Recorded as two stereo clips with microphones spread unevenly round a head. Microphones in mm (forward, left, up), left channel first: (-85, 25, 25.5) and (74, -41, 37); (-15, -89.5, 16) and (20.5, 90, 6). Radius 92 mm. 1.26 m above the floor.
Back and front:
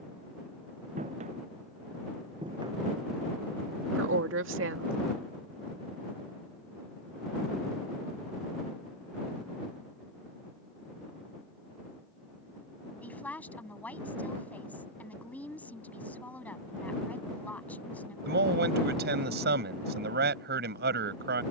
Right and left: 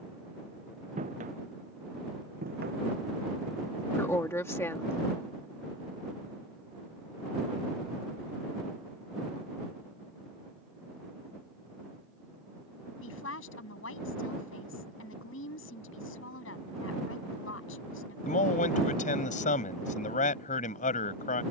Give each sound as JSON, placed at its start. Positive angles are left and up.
{"t": 1.0, "sound": "footsteps", "azimuth_deg": 30}
{"t": 4.0, "sound": "a woman speaking", "azimuth_deg": -25}
{"t": 13.0, "sound": "a woman speaking", "azimuth_deg": -120}
{"t": 18.2, "sound": "a man speaking", "azimuth_deg": -50}